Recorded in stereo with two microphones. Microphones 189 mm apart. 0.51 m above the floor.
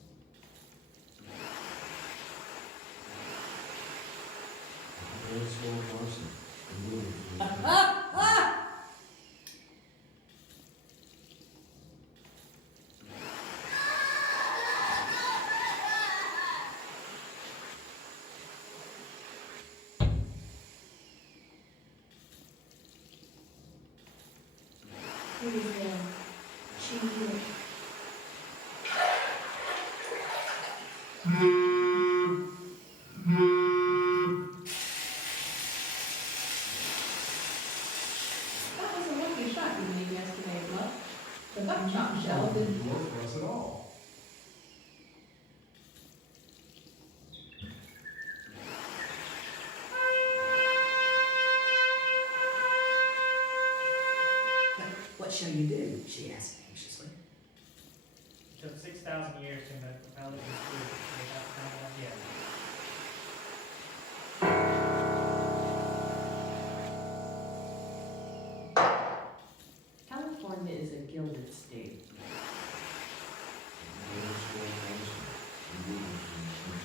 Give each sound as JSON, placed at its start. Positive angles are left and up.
{"t": 5.0, "sound": "a man speaking", "side_deg": 30, "distance_m": 1.8}
{"t": 7.4, "sound": "a scream", "side_deg": -25, "distance_m": 0.7}
{"t": 9.5, "sound": "cutlery clinking", "side_deg": -10, "distance_m": 0.6}
{"t": 13.6, "sound": "crying", "side_deg": 20, "distance_m": 1.2}
{"t": 20.0, "sound": "a shout", "side_deg": 20, "distance_m": 0.7}
{"t": 25.4, "sound": "a woman speaking", "side_deg": 20, "distance_m": 1.5}
{"t": 28.8, "sound": "a splash", "side_deg": 35, "distance_m": 1.5}
{"t": 31.2, "sound": "a phone buzzing", "side_deg": -45, "distance_m": 0.6}
{"t": 34.6, "sound": "frying", "side_deg": 45, "distance_m": 0.8}
{"t": 38.8, "sound": "a woman speaking", "side_deg": -25, "distance_m": 1.1}
{"t": 41.7, "sound": "a man speaking", "side_deg": 50, "distance_m": 1.9}
{"t": 47.3, "sound": "a bird", "side_deg": -50, "distance_m": 0.8}
{"t": 49.9, "sound": "a trumpet", "side_deg": 40, "distance_m": 1.9}
{"t": 54.8, "sound": "a man speaking", "side_deg": -10, "distance_m": 0.9}
{"t": 58.5, "sound": "a man speaking", "side_deg": -10, "distance_m": 1.3}
{"t": 64.4, "sound": "a piano", "side_deg": -20, "distance_m": 0.6}
{"t": 68.8, "sound": "a gunshot", "side_deg": 20, "distance_m": 0.8}
{"t": 70.1, "sound": "a woman speaking", "side_deg": 5, "distance_m": 0.8}
{"t": 73.8, "sound": "a man speaking", "side_deg": -30, "distance_m": 0.8}